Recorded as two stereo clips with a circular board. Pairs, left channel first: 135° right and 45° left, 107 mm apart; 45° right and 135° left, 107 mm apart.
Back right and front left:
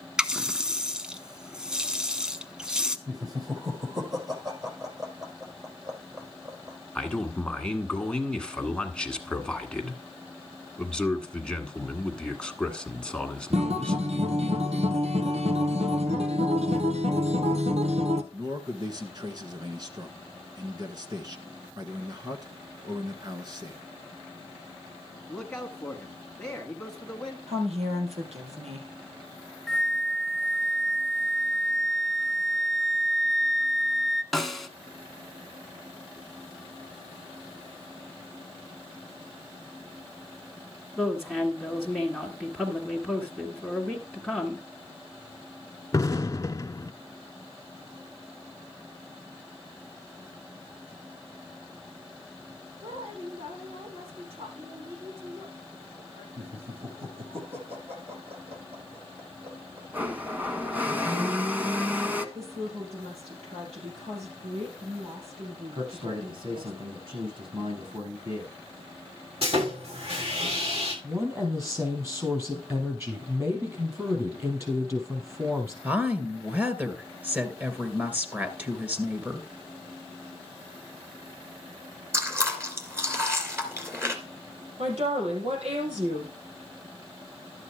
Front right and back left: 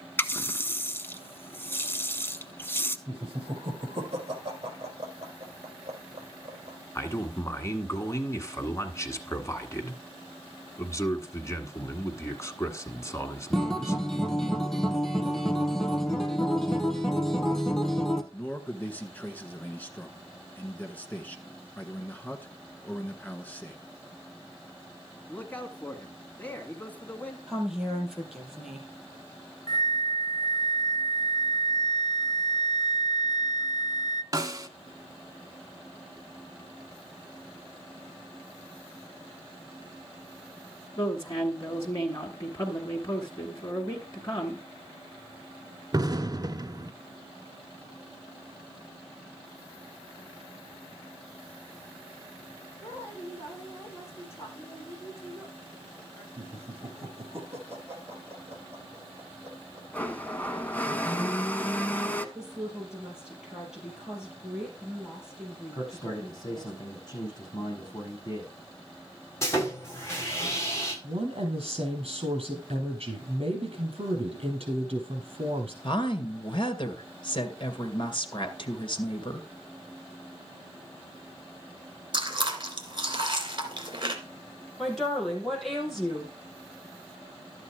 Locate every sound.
0.2 s a running tap: 25° right, 0.7 m
3.1 s laughter: 100° left, 4 m
7.0 s a man speaking: 60° right, 1.6 m
13.5 s a guitar: 40° left, 1.3 m
18.3 s a man speaking: 20° left, 1.6 m
25.3 s a man speaking: 65° right, 1.4 m
27.5 s a woman speaking: 50° left, 4 m
29.7 s a flute: 45° right, 0.7 m
34.3 s a snare drum: 140° left, 1.0 m
41.0 s a woman speaking: 40° right, 1.8 m
45.9 s an explosion: 175° left, 0.7 m
52.8 s a woman speaking: 20° left, 8.5 m
56.4 s laughter: 65° left, 6 m
59.9 s a blender: straight ahead, 1.4 m
62.4 s a woman speaking: 50° left, 5 m
65.7 s a man speaking: 10° left, 7 m
69.4 s sawing: 20° left, 8.5 m
71.0 s a woman speaking: 110° left, 4 m
75.8 s a woman speaking: 25° right, 2.0 m
82.1 s chewing: 105° left, 2.5 m
84.8 s a woman speaking: 45° left, 5 m